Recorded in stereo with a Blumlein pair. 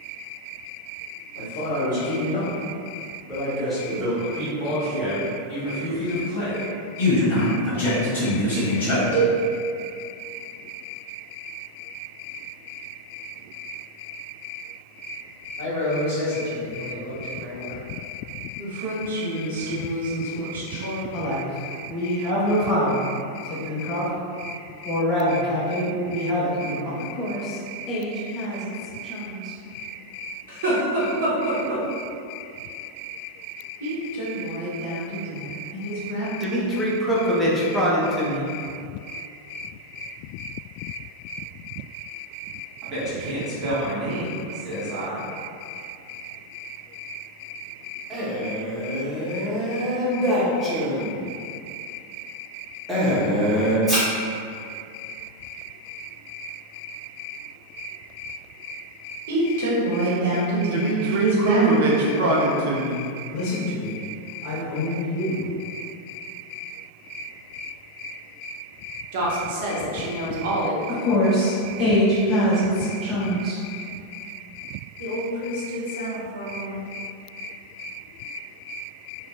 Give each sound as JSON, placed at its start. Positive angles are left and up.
{"t": 1.4, "sound": "a man speaking", "azimuth_deg": 55, "distance_m": 1.4}
{"t": 4.2, "sound": "a man speaking", "azimuth_deg": 45, "distance_m": 1.5}
{"t": 7.0, "sound": "a man speaking", "azimuth_deg": 60, "distance_m": 1.6}
{"t": 9.1, "sound": "a cowbell", "azimuth_deg": 60, "distance_m": 1.6}
{"t": 15.6, "sound": "a man speaking", "azimuth_deg": 60, "distance_m": 1.5}
{"t": 18.6, "sound": "a woman speaking", "azimuth_deg": -60, "distance_m": 0.9}
{"t": 21.1, "sound": "a man speaking", "azimuth_deg": 20, "distance_m": 1.3}
{"t": 27.0, "sound": "a woman speaking", "azimuth_deg": 15, "distance_m": 0.9}
{"t": 30.5, "sound": "laughter", "azimuth_deg": -55, "distance_m": 0.6}
{"t": 33.8, "sound": "a woman speaking", "azimuth_deg": 65, "distance_m": 0.7}
{"t": 36.4, "sound": "a man speaking", "azimuth_deg": 5, "distance_m": 0.6}
{"t": 42.8, "sound": "a man speaking", "azimuth_deg": -20, "distance_m": 1.1}
{"t": 48.1, "sound": "a man speaking", "azimuth_deg": -15, "distance_m": 0.7}
{"t": 53.9, "sound": "a thud", "azimuth_deg": -5, "distance_m": 1.4}
{"t": 59.3, "sound": "a woman speaking", "azimuth_deg": -55, "distance_m": 0.8}
{"t": 60.7, "sound": "a man speaking", "azimuth_deg": -50, "distance_m": 0.6}
{"t": 63.3, "sound": "a man speaking", "azimuth_deg": 40, "distance_m": 0.8}
{"t": 69.1, "sound": "a woman speaking", "azimuth_deg": -50, "distance_m": 0.6}
{"t": 70.9, "sound": "a woman speaking", "azimuth_deg": 30, "distance_m": 1.3}
{"t": 75.0, "sound": "a woman speaking", "azimuth_deg": -65, "distance_m": 0.7}